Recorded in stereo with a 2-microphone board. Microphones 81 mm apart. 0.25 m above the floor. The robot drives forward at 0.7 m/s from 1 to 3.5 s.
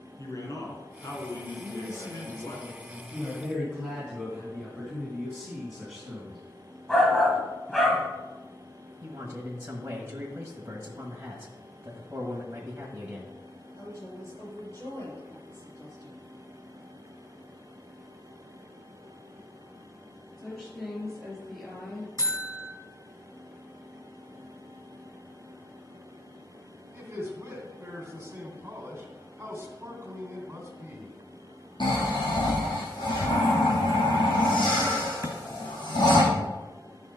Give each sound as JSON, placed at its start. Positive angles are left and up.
{"t": 0.2, "sound": "a man speaking", "side_deg": 45, "distance_m": 3.5}
{"t": 1.6, "sound": "a man speaking", "side_deg": -30, "distance_m": 1.5}
{"t": 3.1, "sound": "a man speaking", "side_deg": 0, "distance_m": 2.5}
{"t": 6.9, "sound": "a shout", "side_deg": 5, "distance_m": 1.3}
{"t": 9.0, "sound": "a man speaking", "side_deg": -25, "distance_m": 1.4}
{"t": 13.8, "sound": "a woman speaking", "side_deg": 35, "distance_m": 4.5}
{"t": 20.4, "sound": "a woman speaking", "side_deg": 5, "distance_m": 4.5}
{"t": 22.2, "sound": "a buzzer", "side_deg": 40, "distance_m": 1.8}
{"t": 26.9, "sound": "a man speaking", "side_deg": -30, "distance_m": 3.0}
{"t": 31.8, "sound": "snoring", "side_deg": 70, "distance_m": 3.5}
{"t": 35.2, "sound": "hammering", "side_deg": -40, "distance_m": 1.2}